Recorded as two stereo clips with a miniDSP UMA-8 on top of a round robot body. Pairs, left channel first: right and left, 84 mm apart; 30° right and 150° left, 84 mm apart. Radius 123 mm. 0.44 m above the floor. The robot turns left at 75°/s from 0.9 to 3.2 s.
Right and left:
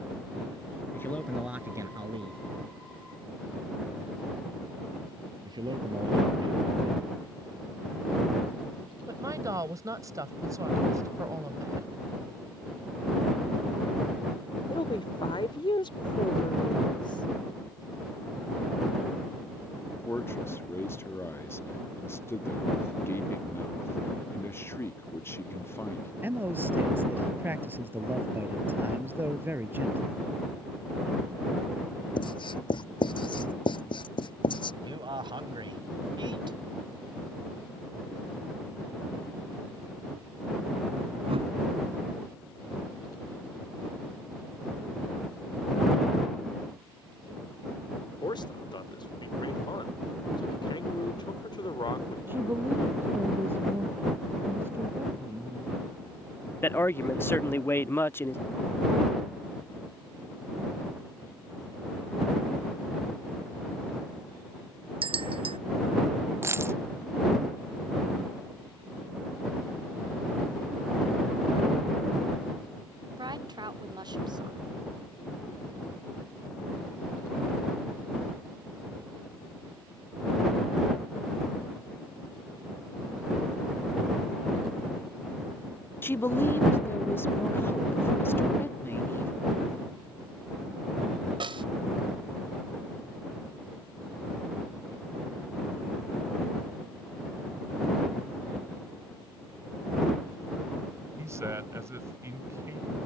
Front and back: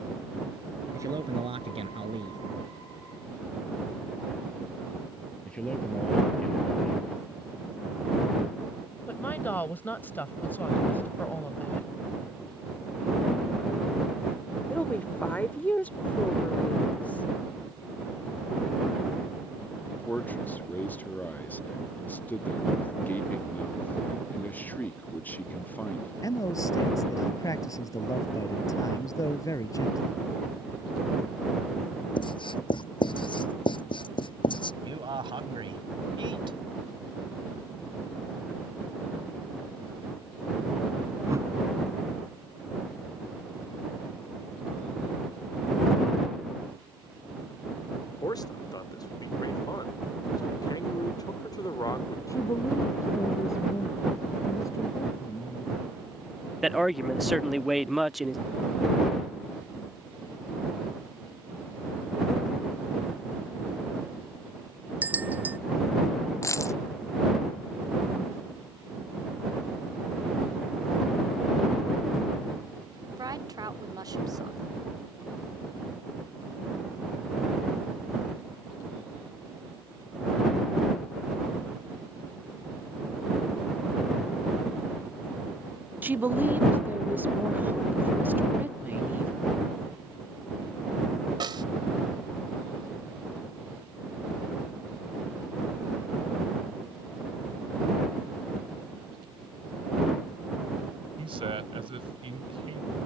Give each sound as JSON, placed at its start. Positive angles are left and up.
{"t": 0.9, "sound": "a man speaking", "azimuth_deg": -150}
{"t": 5.5, "sound": "a man speaking", "azimuth_deg": 50}
{"t": 9.1, "sound": "a woman speaking", "azimuth_deg": 40}
{"t": 14.7, "sound": "a woman speaking", "azimuth_deg": -100}
{"t": 19.9, "sound": "a man speaking", "azimuth_deg": -75}
{"t": 26.2, "sound": "a man speaking", "azimuth_deg": 25}
{"t": 32.2, "sound": "writing", "azimuth_deg": -60}
{"t": 34.8, "sound": "a man speaking", "azimuth_deg": 120}
{"t": 41.2, "sound": "a whoosh", "azimuth_deg": 95}
{"t": 48.2, "sound": "a man speaking", "azimuth_deg": -65}
{"t": 52.3, "sound": "a woman speaking", "azimuth_deg": 25}
{"t": 56.6, "sound": "a man speaking", "azimuth_deg": -120}
{"t": 65.0, "sound": "a bell", "azimuth_deg": 80}
{"t": 66.4, "sound": "a dropped coin", "azimuth_deg": 30}
{"t": 73.2, "sound": "a woman speaking", "azimuth_deg": 115}
{"t": 86.0, "sound": "a woman speaking", "azimuth_deg": -145}
{"t": 91.4, "sound": "a snare drum", "azimuth_deg": 110}
{"t": 101.2, "sound": "a man speaking", "azimuth_deg": 150}